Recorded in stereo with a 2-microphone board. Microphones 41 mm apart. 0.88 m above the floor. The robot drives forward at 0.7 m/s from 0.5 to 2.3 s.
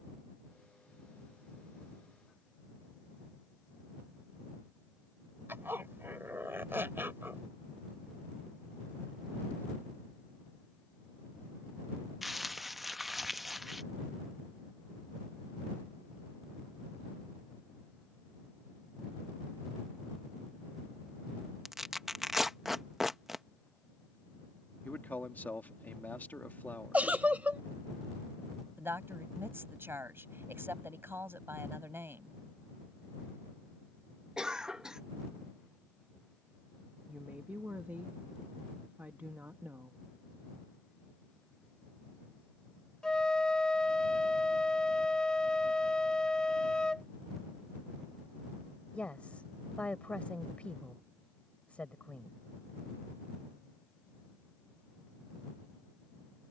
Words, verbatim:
He would call himself a master of flowers. The doctor admits the charge, except that he calls it by another name. You may be worthy. I do not know. Yes, by oppressing the people, said the Queen.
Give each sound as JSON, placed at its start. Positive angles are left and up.
{"t": 5.5, "sound": "a zipper", "side_deg": -75}
{"t": 12.2, "sound": "crumpling", "side_deg": -5}
{"t": 21.6, "sound": "tearing paper", "side_deg": -5}
{"t": 24.8, "sound": "a man speaking", "side_deg": 50}
{"t": 26.9, "sound": "a giggle", "side_deg": -40}
{"t": 28.8, "sound": "a woman speaking", "side_deg": -80}
{"t": 34.4, "sound": "a cough", "side_deg": -15}
{"t": 37.1, "sound": "a woman speaking", "side_deg": -55}
{"t": 43.0, "sound": "a flute", "side_deg": 15}
{"t": 48.9, "sound": "a woman speaking", "side_deg": 30}